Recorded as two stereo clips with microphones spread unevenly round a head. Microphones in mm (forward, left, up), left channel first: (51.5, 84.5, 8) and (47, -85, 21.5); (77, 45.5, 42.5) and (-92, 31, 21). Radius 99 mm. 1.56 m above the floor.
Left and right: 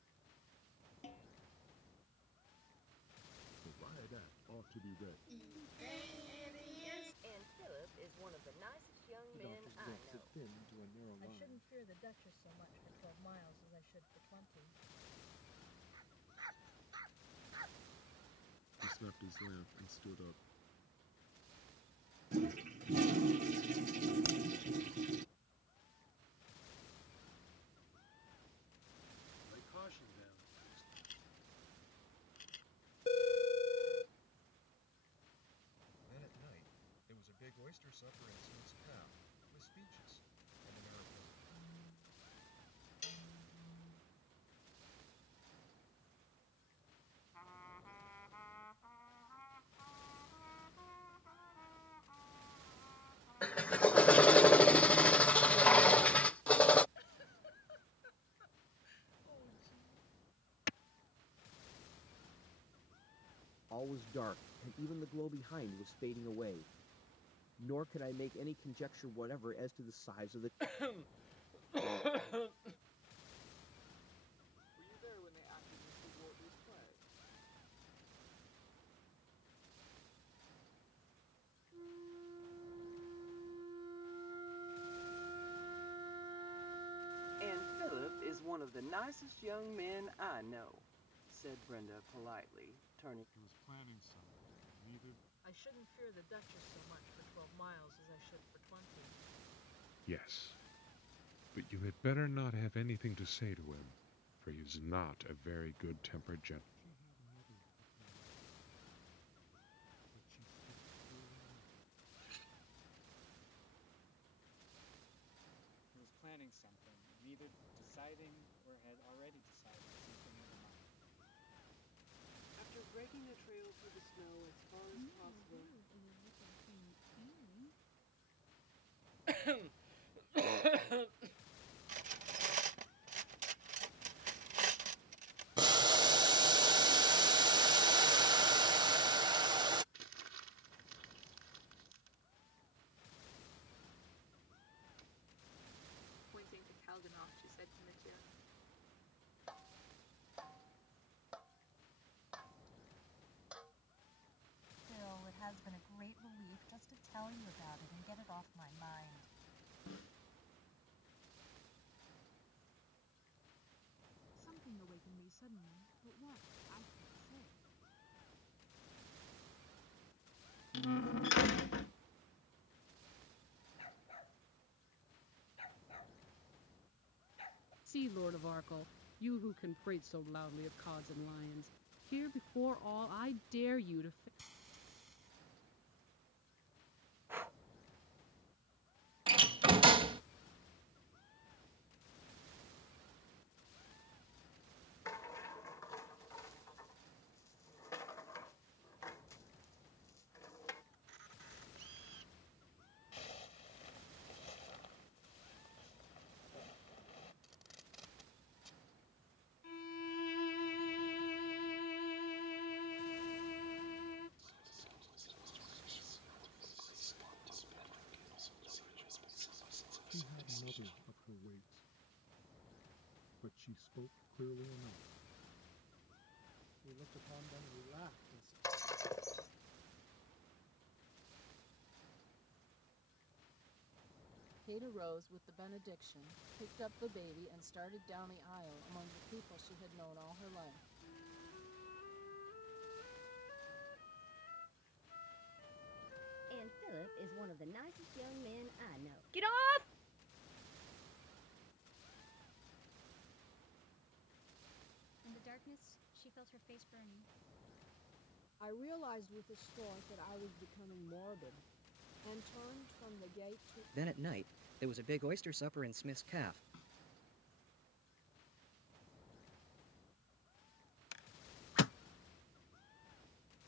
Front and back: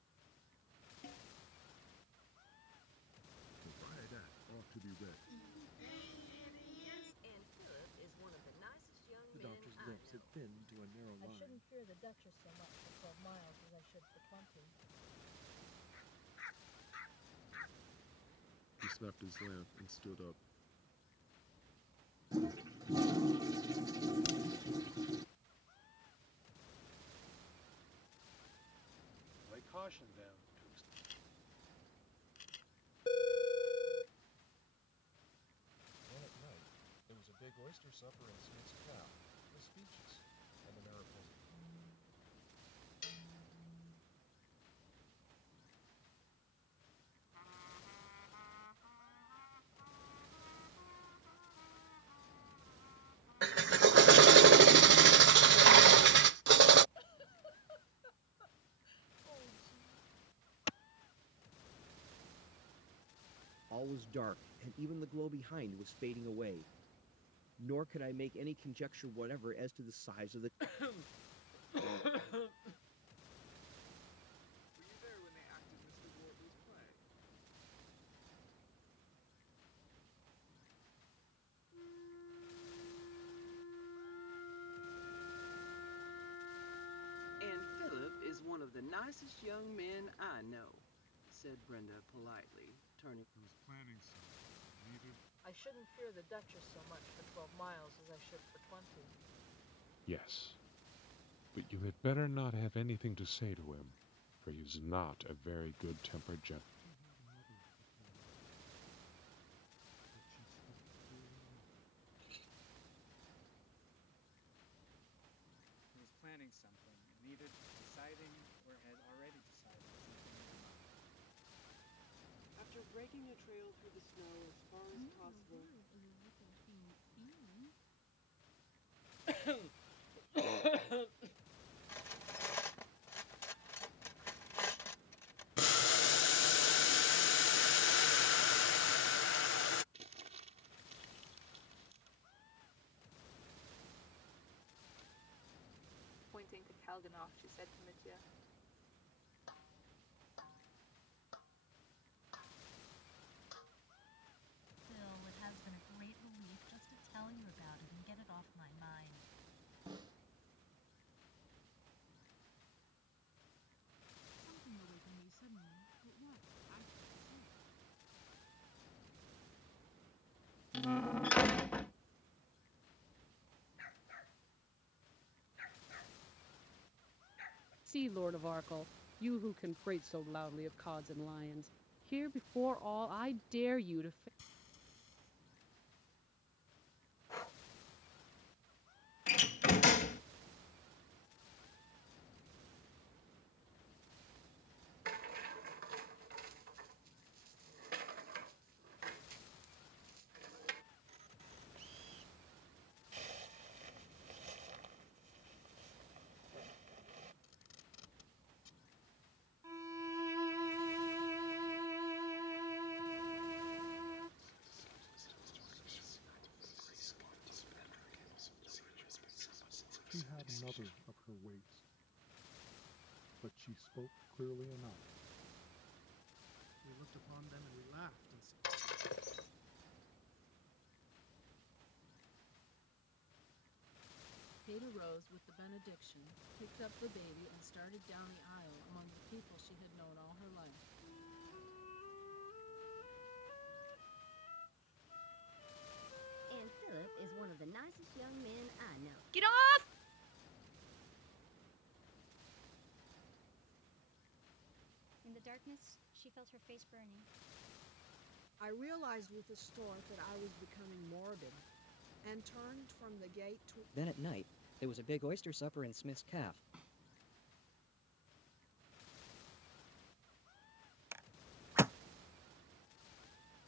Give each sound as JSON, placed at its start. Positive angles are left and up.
{"t": 1.0, "sound": "a snare drum", "azimuth_deg": 40}
{"t": 3.6, "sound": "a man speaking", "azimuth_deg": 35}
{"t": 5.3, "sound": "singing", "azimuth_deg": 0}
{"t": 7.2, "sound": "a woman speaking", "azimuth_deg": -15}
{"t": 9.3, "sound": "a man speaking", "azimuth_deg": 150}
{"t": 11.2, "sound": "a woman speaking", "azimuth_deg": 55}
{"t": 15.9, "sound": "a dog barking", "azimuth_deg": -25}
{"t": 18.8, "sound": "a man speaking", "azimuth_deg": 90}
{"t": 22.3, "sound": "a toilet flushing", "azimuth_deg": -100}
{"t": 24.2, "sound": "a crack", "azimuth_deg": -20}
{"t": 29.5, "sound": "a man speaking", "azimuth_deg": 100}
{"t": 30.9, "sound": "a camera shutter", "azimuth_deg": 45}
{"t": 33.1, "sound": "a phone ringing", "azimuth_deg": 45}
{"t": 36.1, "sound": "a man speaking", "azimuth_deg": 65}
{"t": 41.5, "sound": "a phone buzzing", "azimuth_deg": 85}
{"t": 43.0, "sound": "dishes clattering", "azimuth_deg": 40}
{"t": 47.3, "sound": "a trumpet", "azimuth_deg": 10}
{"t": 53.4, "sound": "a drill", "azimuth_deg": 170}
{"t": 57.0, "sound": "a giggle", "azimuth_deg": 65}
{"t": 60.7, "sound": "a clap", "azimuth_deg": 60}
{"t": 63.7, "sound": "a man speaking", "azimuth_deg": 160}
{"t": 70.6, "sound": "a cough", "azimuth_deg": 0}
{"t": 74.8, "sound": "a woman speaking", "azimuth_deg": 25}
{"t": 81.7, "sound": "a flute", "azimuth_deg": -30}
{"t": 87.4, "sound": "a woman speaking", "azimuth_deg": -15}
{"t": 93.3, "sound": "a man speaking", "azimuth_deg": 30}
{"t": 95.4, "sound": "a woman speaking", "azimuth_deg": 85}
{"t": 100.1, "sound": "a man speaking", "azimuth_deg": 65}
{"t": 106.8, "sound": "a man speaking", "azimuth_deg": 45}
{"t": 112.2, "sound": "a clink", "azimuth_deg": -110}
{"t": 115.9, "sound": "a man speaking", "azimuth_deg": 35}
{"t": 122.6, "sound": "a woman speaking", "azimuth_deg": 50}
{"t": 124.9, "sound": "a woman speaking", "azimuth_deg": 40}
{"t": 129.3, "sound": "a cough", "azimuth_deg": -55}
{"t": 131.9, "sound": "cutlery clinking", "azimuth_deg": -65}
{"t": 135.6, "sound": "boiling", "azimuth_deg": -25}
{"t": 139.9, "sound": "crumpling", "azimuth_deg": -115}
{"t": 146.3, "sound": "a woman speaking", "azimuth_deg": 80}
{"t": 149.5, "sound": "tapping", "azimuth_deg": -10}
{"t": 154.9, "sound": "a woman speaking", "azimuth_deg": 15}
{"t": 159.9, "sound": "a snare drum", "azimuth_deg": 115}
{"t": 164.4, "sound": "a woman speaking", "azimuth_deg": 15}
{"t": 170.7, "sound": "a door slam", "azimuth_deg": 85}
{"t": 173.8, "sound": "a dog barking", "azimuth_deg": 30}
{"t": 177.9, "sound": "a woman speaking", "azimuth_deg": 100}
{"t": 184.4, "sound": "frying", "azimuth_deg": -5}
{"t": 187.3, "sound": "breathing", "azimuth_deg": -35}
{"t": 189.3, "sound": "a door slam", "azimuth_deg": -40}
{"t": 195.1, "sound": "a rattle", "azimuth_deg": 165}
{"t": 200.9, "sound": "a camera shutter", "azimuth_deg": -115}
{"t": 203.1, "sound": "a zipper", "azimuth_deg": 145}
{"t": 207.4, "sound": "tape being pulled", "azimuth_deg": -5}
{"t": 209.6, "sound": "a violin", "azimuth_deg": 110}
{"t": 214.4, "sound": "whispering", "azimuth_deg": -35}
{"t": 220.1, "sound": "a man speaking", "azimuth_deg": 90}
{"t": 226.8, "sound": "a man speaking", "azimuth_deg": -160}
{"t": 228.6, "sound": "breaking glass", "azimuth_deg": 15}
{"t": 234.7, "sound": "a woman speaking", "azimuth_deg": -25}
{"t": 241.0, "sound": "a flute", "azimuth_deg": 55}
{"t": 246.5, "sound": "a woman speaking", "azimuth_deg": -150}
{"t": 249.3, "sound": "a shout", "azimuth_deg": -170}
{"t": 255.2, "sound": "a woman speaking", "azimuth_deg": 140}
{"t": 258.6, "sound": "a woman speaking", "azimuth_deg": 155}
{"t": 263.9, "sound": "a man speaking", "azimuth_deg": -60}
{"t": 266.7, "sound": "a snare drum", "azimuth_deg": 100}
{"t": 271.1, "sound": "a rattle", "azimuth_deg": 110}